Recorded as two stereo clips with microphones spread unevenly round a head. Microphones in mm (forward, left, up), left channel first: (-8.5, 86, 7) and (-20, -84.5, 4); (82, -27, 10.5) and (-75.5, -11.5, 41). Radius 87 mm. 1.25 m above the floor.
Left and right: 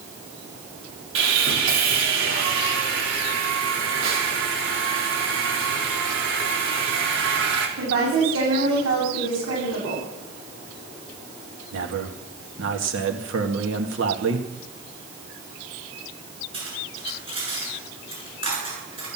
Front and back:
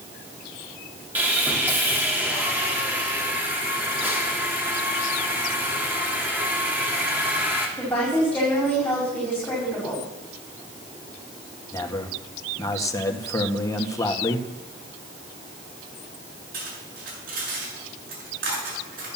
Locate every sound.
1.1 s sawing: 105° right, 3.5 m
7.8 s a woman speaking: 85° right, 7.5 m
11.7 s a man speaking: 75° right, 2 m
16.5 s cutlery clinking: 155° right, 8.5 m